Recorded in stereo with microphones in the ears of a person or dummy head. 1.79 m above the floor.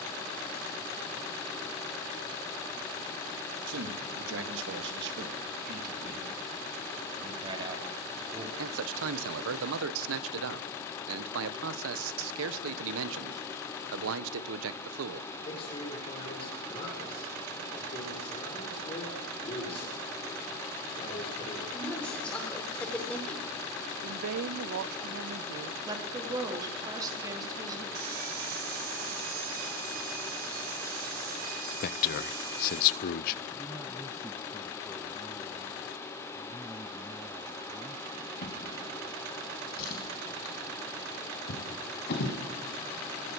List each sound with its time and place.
3.7 s a man speaking: 80° right, 3 m; by 8.5 s 20° right (ahead or behind), 4.5 m
8.6 s a man speaking: 75° right (ahead or behind), 1.4 m
15.4 s a man speaking: 30° left (ahead or behind), 5.5 m
21.7 s a woman speaking: 5° left (ahead or behind), 4.5 m
24.0 s a woman speaking: 55° right (ahead or behind), 0.7 m
25.8 s a woman speaking: 20° right (ahead or behind), 3.5 m
27.9 s sawing: 45° right (ahead or behind), 3 m
31.8 s a man speaking: 50° left (ahead or behind), 0.9 m
33.5 s a man speaking: 5° right (ahead or behind), 0.6 m
38.4 s a drawer: 55° left (ahead or behind), 4.5 m